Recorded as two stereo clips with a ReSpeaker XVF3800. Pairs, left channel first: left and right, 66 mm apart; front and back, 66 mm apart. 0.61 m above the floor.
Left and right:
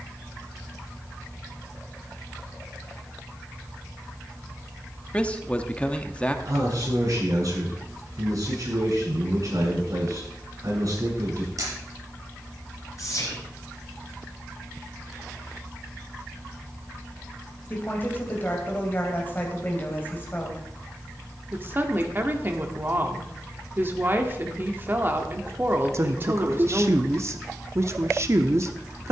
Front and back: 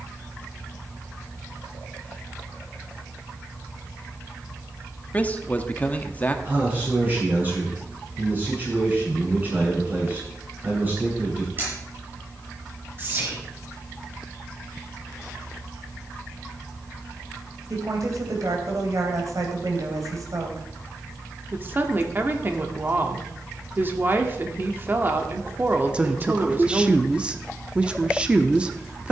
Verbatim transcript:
Chris was becoming exactly. Ah, sir, she answered. In the situation in which I am placed, I must think of de- He pointed to the dark little yard outside the window as he spoke. But suddenly everything went wrong. His wife and he fell out and quarreled until there was no shoes, which were shoes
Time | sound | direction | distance
5.1 | a man speaking | 40° left | 1.0 m
6.5 | a man speaking | 120° right | 8 m
11.6 | a camera shutter | 120° right | 5.5 m
13.0 | whispering | 125° left | 5.5 m
17.7 | a woman speaking | 150° left | 2.5 m
21.5 | a woman speaking | 135° right | 1.5 m
25.9 | a woman speaking | 115° right | 0.8 m